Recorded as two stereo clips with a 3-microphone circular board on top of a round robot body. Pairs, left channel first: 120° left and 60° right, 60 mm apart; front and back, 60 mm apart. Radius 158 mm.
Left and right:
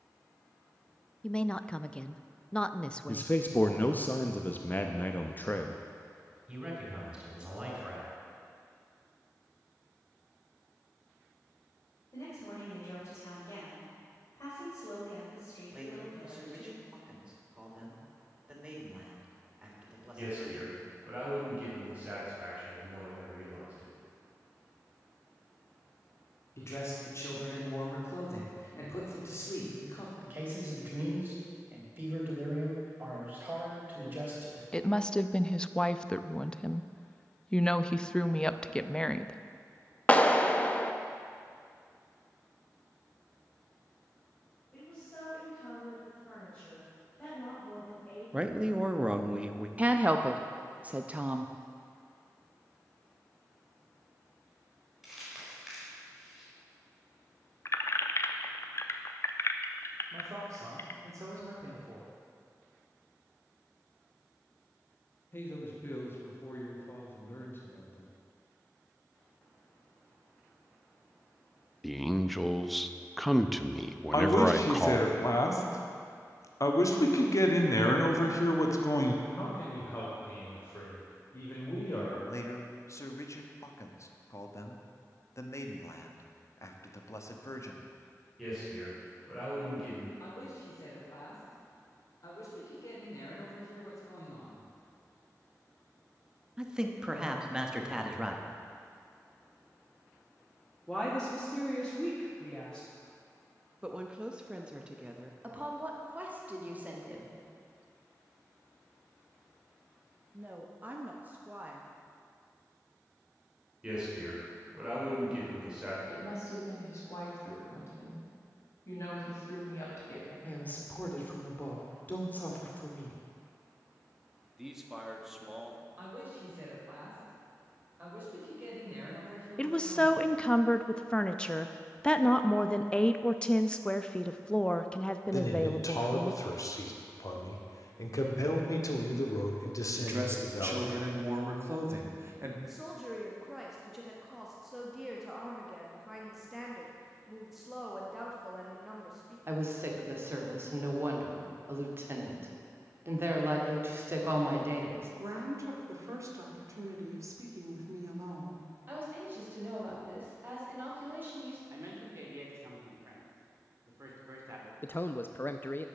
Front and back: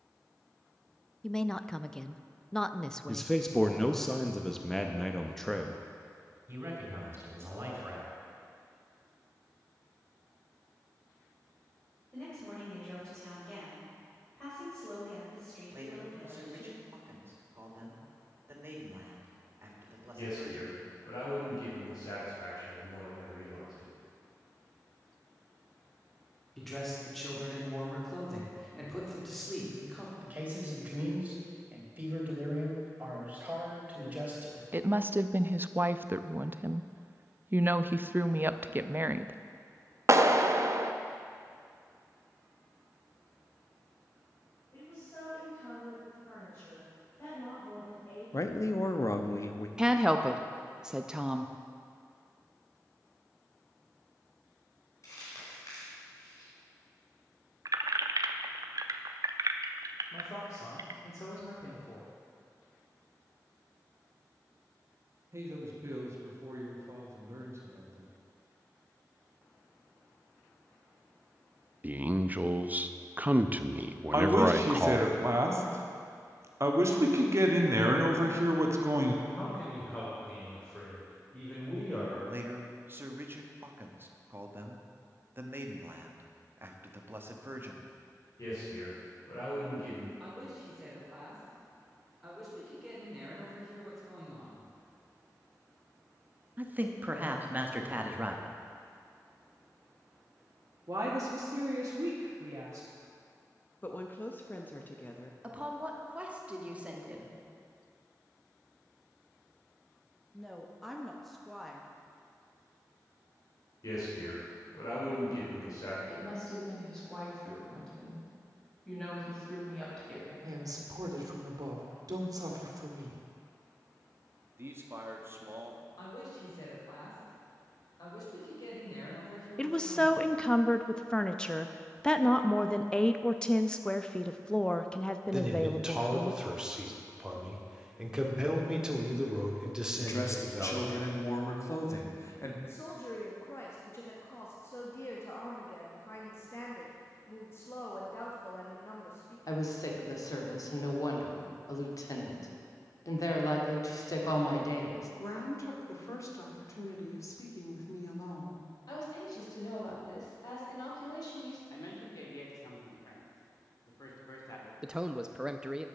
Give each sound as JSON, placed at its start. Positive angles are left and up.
{"t": 1.2, "sound": "a woman speaking", "azimuth_deg": 70, "distance_m": 0.6}
{"t": 3.1, "sound": "a man speaking", "azimuth_deg": 80, "distance_m": 0.8}
{"t": 6.5, "sound": "a man speaking", "azimuth_deg": -130, "distance_m": 3.5}
{"t": 12.1, "sound": "a woman speaking", "azimuth_deg": 75, "distance_m": 3.5}
{"t": 15.7, "sound": "a man speaking", "azimuth_deg": -130, "distance_m": 3.0}
{"t": 20.2, "sound": "a man speaking", "azimuth_deg": 5, "distance_m": 4.0}
{"t": 26.6, "sound": "a man speaking", "azimuth_deg": 85, "distance_m": 2.5}
{"t": 30.2, "sound": "a man speaking", "azimuth_deg": -115, "distance_m": 3.0}
{"t": 34.7, "sound": "a woman speaking", "azimuth_deg": -175, "distance_m": 0.6}
{"t": 40.1, "sound": "a clap", "azimuth_deg": 180, "distance_m": 0.8}
{"t": 44.7, "sound": "a woman speaking", "azimuth_deg": 45, "distance_m": 4.0}
{"t": 48.3, "sound": "a man speaking", "azimuth_deg": 10, "distance_m": 0.9}
{"t": 49.8, "sound": "a woman speaking", "azimuth_deg": -110, "distance_m": 0.7}
{"t": 55.0, "sound": "crumpling", "azimuth_deg": 25, "distance_m": 4.0}
{"t": 57.6, "sound": "keys jangling", "azimuth_deg": 160, "distance_m": 0.7}
{"t": 60.1, "sound": "a man speaking", "azimuth_deg": -30, "distance_m": 2.0}
{"t": 65.3, "sound": "a man speaking", "azimuth_deg": 160, "distance_m": 1.8}
{"t": 71.8, "sound": "a man speaking", "azimuth_deg": -150, "distance_m": 0.7}
{"t": 74.1, "sound": "a man speaking", "azimuth_deg": 140, "distance_m": 1.5}
{"t": 79.2, "sound": "a man speaking", "azimuth_deg": 65, "distance_m": 2.0}
{"t": 82.3, "sound": "a man speaking", "azimuth_deg": 135, "distance_m": 1.4}
{"t": 88.4, "sound": "a man speaking", "azimuth_deg": 30, "distance_m": 4.0}
{"t": 90.2, "sound": "a man speaking", "azimuth_deg": 95, "distance_m": 3.0}
{"t": 96.6, "sound": "a man speaking", "azimuth_deg": -130, "distance_m": 1.4}
{"t": 100.9, "sound": "a woman speaking", "azimuth_deg": -155, "distance_m": 1.7}
{"t": 103.8, "sound": "a woman speaking", "azimuth_deg": 0, "distance_m": 1.1}
{"t": 105.4, "sound": "a woman speaking", "azimuth_deg": -115, "distance_m": 2.0}
{"t": 110.3, "sound": "a woman speaking", "azimuth_deg": -90, "distance_m": 1.3}
{"t": 113.8, "sound": "a man speaking", "azimuth_deg": 15, "distance_m": 3.5}
{"t": 116.1, "sound": "a woman speaking", "azimuth_deg": 80, "distance_m": 5.0}
{"t": 120.4, "sound": "a woman speaking", "azimuth_deg": 180, "distance_m": 2.0}
{"t": 124.6, "sound": "a man speaking", "azimuth_deg": -140, "distance_m": 1.6}
{"t": 126.0, "sound": "a man speaking", "azimuth_deg": 0, "distance_m": 4.0}
{"t": 129.6, "sound": "a woman speaking", "azimuth_deg": 65, "distance_m": 0.6}
{"t": 135.3, "sound": "a man speaking", "azimuth_deg": 100, "distance_m": 1.6}
{"t": 140.0, "sound": "a man speaking", "azimuth_deg": -25, "distance_m": 1.9}
{"t": 142.6, "sound": "a woman speaking", "azimuth_deg": 25, "distance_m": 1.5}
{"t": 149.5, "sound": "a woman speaking", "azimuth_deg": -15, "distance_m": 1.9}
{"t": 155.2, "sound": "a woman speaking", "azimuth_deg": -30, "distance_m": 2.0}
{"t": 158.9, "sound": "a woman speaking", "azimuth_deg": -5, "distance_m": 3.5}
{"t": 161.7, "sound": "a man speaking", "azimuth_deg": -20, "distance_m": 3.0}
{"t": 164.8, "sound": "a man speaking", "azimuth_deg": 115, "distance_m": 0.6}